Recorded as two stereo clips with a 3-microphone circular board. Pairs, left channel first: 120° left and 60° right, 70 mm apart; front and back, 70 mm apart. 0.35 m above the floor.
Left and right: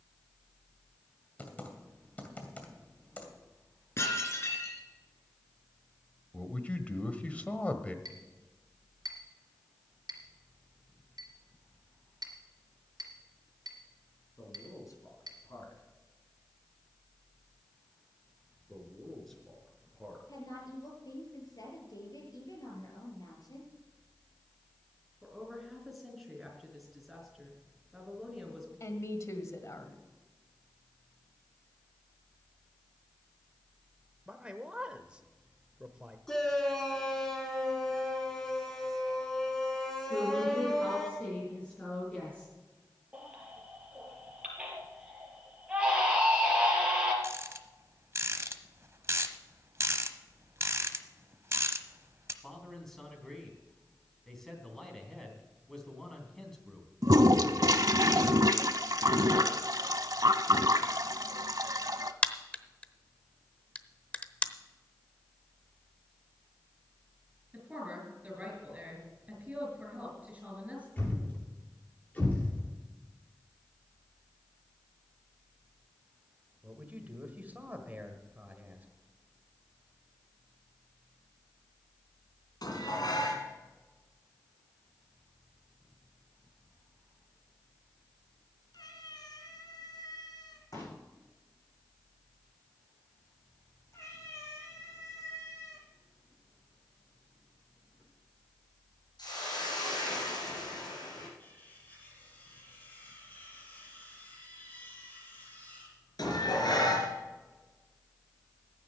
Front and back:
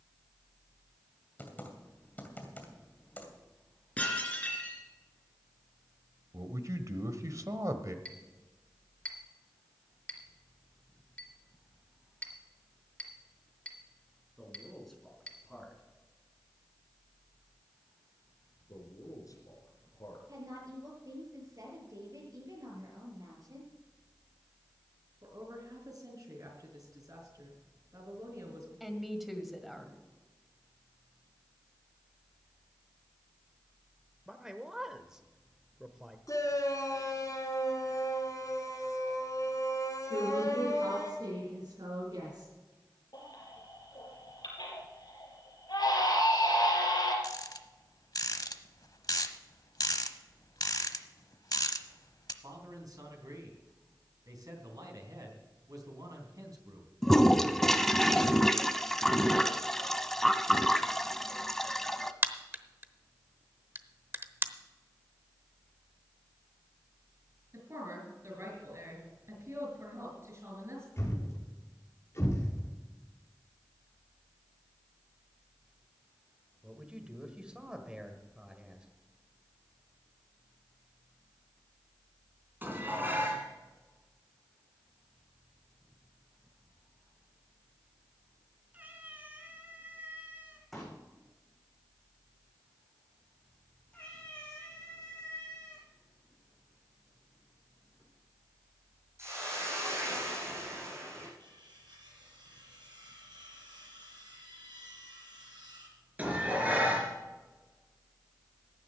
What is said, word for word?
What would you do if you saw a bear? The world's falling apart. The world's falling apart. Had not evil things been said of David even on their own mountain? For over half a century after this disaster, Babylonia was... And me too, said Aaron. But I was, replied... So let him outstate his fellow guests. Father and son agreed. They said the light ahead was the one on Ken's group. The former, the rightful heir, appealed for help to Shalmaneser. What would you do if you saw a bear? God asked.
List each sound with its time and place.
1.4 s typing on a keyboard: 60° left, 2 m
4.0 s dishes clattering: 70° left, 2.5 m
6.3 s a man speaking: 175° right, 1.3 m
8.1 s a clink: 70° right, 2.5 m
14.4 s a man speaking: 85° left, 4.5 m
18.7 s a man speaking: 35° left, 4.5 m
20.3 s a woman speaking: 145° left, 6 m
25.2 s a woman speaking: 150° right, 4 m
28.8 s a woman speaking: 95° left, 1.8 m
34.3 s a man speaking: 110° right, 0.8 m
36.3 s a shout: 35° left, 4 m
40.1 s a woman speaking: 170° right, 6.5 m
43.1 s a baby crying: 15° left, 4 m
47.2 s a rattle: 15° right, 0.9 m
52.4 s a man speaking: 155° right, 3.5 m
57.0 s a toilet flushing: 85° right, 0.7 m
62.2 s a crack: 170° left, 0.9 m
67.5 s a woman speaking: 135° right, 6 m
71.0 s a thud: 55° left, 6.5 m
76.6 s a man speaking: 110° right, 1.8 m
82.6 s dishes clattering: 120° left, 2.5 m
88.7 s a cat meowing: 115° left, 2.5 m
90.7 s a pop: 90° left, 7 m
93.9 s a cat meowing: 75° left, 7.5 m
99.2 s a hiss: 130° left, 6 m
101.4 s cutlery clinking: 175° right, 6 m
106.2 s dishes clattering: 110° left, 3.5 m